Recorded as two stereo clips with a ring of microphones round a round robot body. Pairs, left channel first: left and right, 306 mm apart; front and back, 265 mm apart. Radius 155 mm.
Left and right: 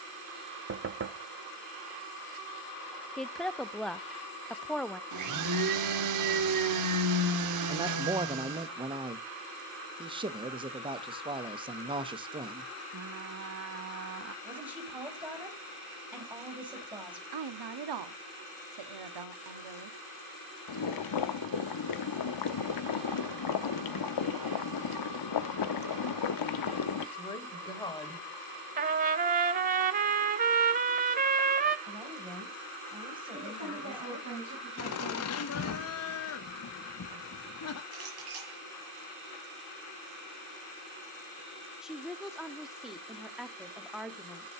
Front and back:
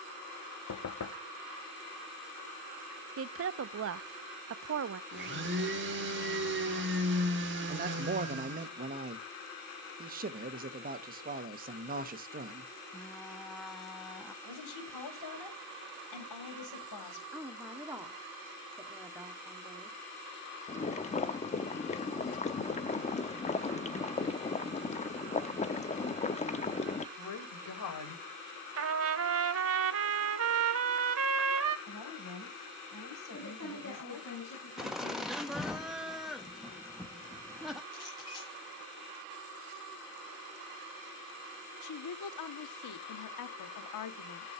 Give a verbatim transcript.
He'd put up a bluff, a poor one. And that's more than I meant when I... He shivered as if about to swallow some nauseous drug. Wasn't she Paul's daughter? And all this applause. Oh, not at all, said Arabella angrily. Great God. Hello again. Are you certain that it was so funny to pick up She wriggled on her seat in her effort of argument.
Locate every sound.
0.7 s knocking: 40° right, 0.8 m
3.2 s a woman speaking: straight behind, 0.5 m
5.1 s a blender: 125° right, 1.2 m
7.7 s a man speaking: 155° right, 0.9 m
12.9 s frying: 80° right, 1.3 m
14.4 s a woman speaking: 15° right, 4.5 m
17.3 s a woman speaking: 100° right, 1.2 m
20.7 s boiling: 65° left, 0.9 m
27.1 s a woman speaking: 15° left, 3 m
28.8 s a trumpet: 150° right, 0.7 m
31.9 s a woman speaking: 15° right, 4 m
33.3 s a woman speaking: 45° right, 6.5 m
34.8 s laughter: 90° left, 0.8 m
37.9 s a clink: 80° right, 9 m
41.8 s a woman speaking: straight ahead, 1.1 m